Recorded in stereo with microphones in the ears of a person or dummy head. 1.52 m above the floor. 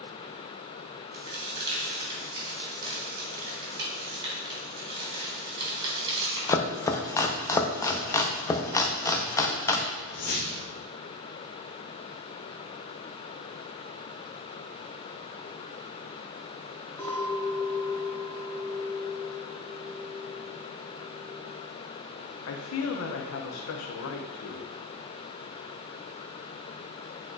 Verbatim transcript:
I feel that I have a special right to.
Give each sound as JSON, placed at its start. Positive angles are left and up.
{"t": 1.1, "sound": "a crack", "side_deg": -25, "distance_m": 2.5}
{"t": 6.5, "sound": "chopping", "side_deg": 15, "distance_m": 0.6}
{"t": 10.1, "sound": "a whoosh", "side_deg": 40, "distance_m": 0.9}
{"t": 17.0, "sound": "a clink", "side_deg": 10, "distance_m": 1.0}
{"t": 22.5, "sound": "a man speaking", "side_deg": 75, "distance_m": 1.0}